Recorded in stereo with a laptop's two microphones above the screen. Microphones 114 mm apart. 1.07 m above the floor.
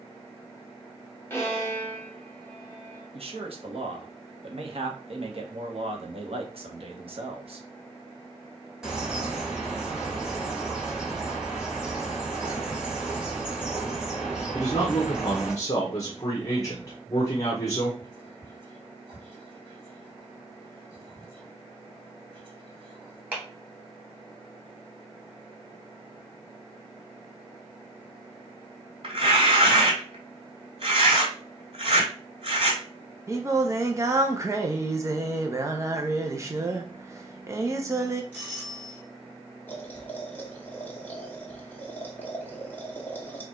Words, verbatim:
You sure it's the law, but mayhap they may get more law than they like some day themselves. He does not look upon himself as a free agent, working out his own People think I'm crazy, but I'm not really sure. And it's a li-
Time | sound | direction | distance
1.3 | a violin | 20° left (ahead or behind) | 1.5 m
3.1 | a man speaking | 55° right (ahead or behind) | 1.3 m
8.8 | a bird | 5° right (ahead or behind) | 1.3 m
14.5 | a man speaking | 30° left (ahead or behind) | 1.0 m
18.0 | whispering | 50° right (ahead or behind) | 3 m
23.3 | a clap | 10° right (ahead or behind) | 1.9 m
29.0 | tearing paper | 50° right (ahead or behind) | 3 m
33.3 | singing | 25° right (ahead or behind) | 0.6 m
38.3 | a doorbell | 10° right (ahead or behind) | 2.0 m
39.7 | boiling | 15° left (ahead or behind) | 1.1 m